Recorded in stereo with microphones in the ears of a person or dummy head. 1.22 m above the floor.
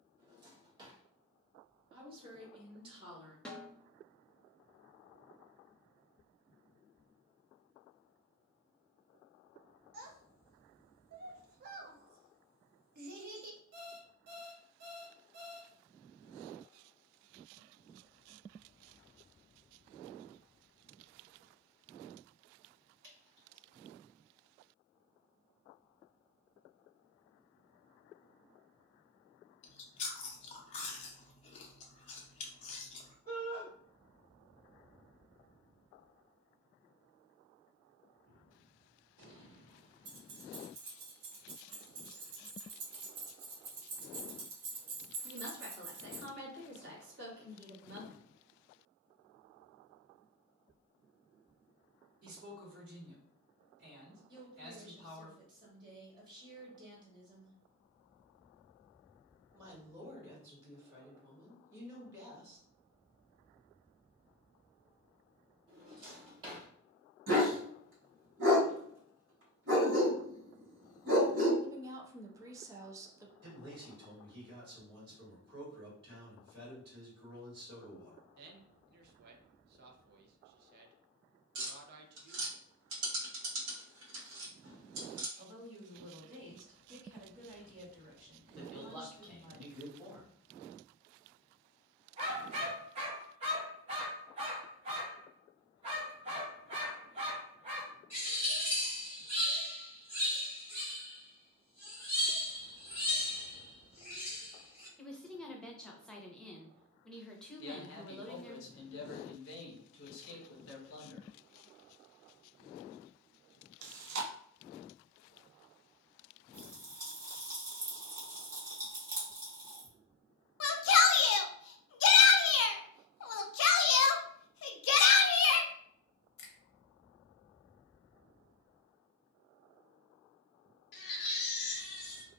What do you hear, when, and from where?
0.2 s a drawer: 20° right (ahead or behind), 0.6 m
1.9 s a woman speaking: 30° right (ahead or behind), 1.2 m
3.5 s a snare drum: 5° left (ahead or behind), 0.5 m
9.9 s a child speaking: 55° right (ahead or behind), 0.6 m
13.7 s an alarm clock: 65° right (ahead or behind), 0.9 m
23.0 s dripping: 60° right (ahead or behind), 1.4 m
29.6 s chewing: 40° left (ahead or behind), 0.6 m
33.3 s a shout: 55° right (ahead or behind), 1.2 m
38.2 s a gunshot: 65° right (ahead or behind), 1.5 m
40.0 s keys jangling: 55° right (ahead or behind), 0.9 m
45.2 s a woman speaking: 65° right (ahead or behind), 1.5 m
52.2 s a man speaking: 60° right (ahead or behind), 1.4 m
54.3 s a woman speaking: 25° right (ahead or behind), 1.5 m
59.5 s a woman speaking: 20° right (ahead or behind), 1.6 m
65.7 s a drawer: 25° right (ahead or behind), 1.6 m
67.3 s a dog barking: 70° right (ahead or behind), 1.6 m
71.6 s a woman speaking: 20° right (ahead or behind), 0.5 m
73.4 s a man speaking: 60° right (ahead or behind), 1.5 m
78.4 s a man speaking: 60° right (ahead or behind), 0.7 m
81.5 s tapping: 80° right, 1.3 m
85.4 s a woman speaking: 50° right (ahead or behind), 1.1 m
88.5 s a man speaking: 15° right (ahead or behind), 1.2 m
92.2 s a dog barking: 35° right (ahead or behind), 0.8 m
98.1 s a bird: 15° right (ahead or behind), 1.2 m
105.0 s a woman speaking: 5° left (ahead or behind), 0.6 m
107.6 s a man speaking: 65° left (ahead or behind), 1.0 m
113.8 s chewing: 85° right, 0.7 m
116.5 s a pop: 15° right (ahead or behind), 1.0 m
120.6 s a shout: 80° left, 0.5 m
126.4 s a finger snap: 80° left, 0.6 m
130.9 s a baby crying: 70° left (ahead or behind), 0.7 m